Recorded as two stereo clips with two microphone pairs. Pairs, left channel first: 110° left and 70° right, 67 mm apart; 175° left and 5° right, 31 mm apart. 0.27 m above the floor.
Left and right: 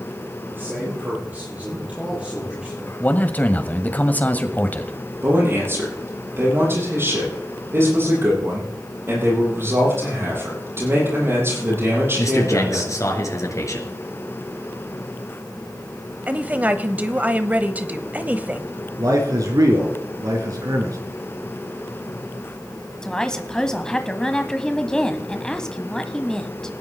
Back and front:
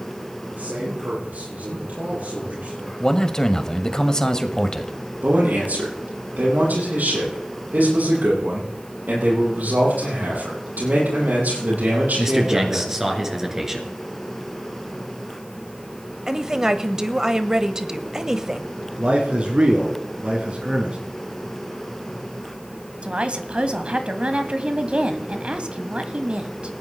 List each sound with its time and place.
0.5 s a man speaking: 15° right, 7.5 m; by 2.9 s 5° left, 6.5 m
3.0 s a man speaking: 140° left, 1.7 m
5.2 s a man speaking: 20° right, 10 m
12.2 s a man speaking: 70° left, 4 m
16.3 s a woman speaking: 45° right, 1.0 m
19.0 s a man speaking: 50° right, 4 m
23.0 s a woman speaking: 30° left, 1.7 m